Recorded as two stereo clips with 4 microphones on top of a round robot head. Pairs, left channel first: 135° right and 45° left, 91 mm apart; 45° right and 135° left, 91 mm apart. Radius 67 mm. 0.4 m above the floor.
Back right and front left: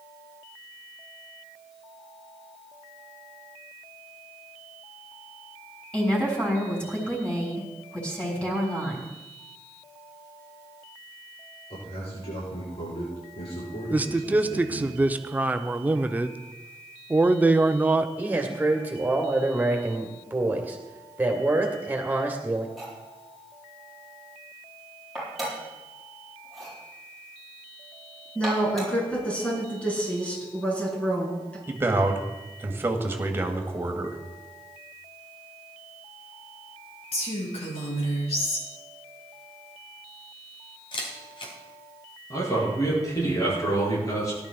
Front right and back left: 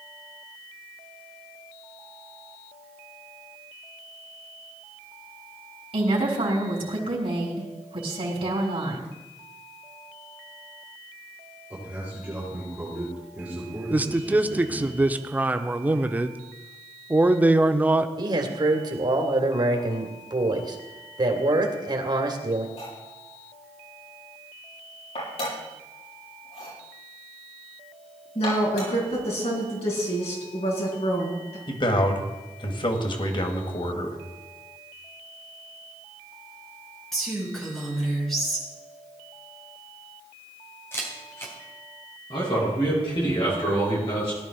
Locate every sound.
5.9 s a woman speaking: 150° left, 4 m
11.7 s a man speaking: 150° right, 7 m
13.9 s a man speaking: 90° left, 0.8 m
18.2 s a man speaking: 115° left, 2 m
22.8 s cutlery clinking: 45° right, 8 m
28.4 s a woman speaking: 60° right, 5.5 m
31.7 s a man speaking: 20° right, 1.8 m
37.1 s a woman speaking: 135° right, 5 m
40.9 s a camera shutter: 110° right, 3 m
42.3 s a man speaking: 85° right, 7.5 m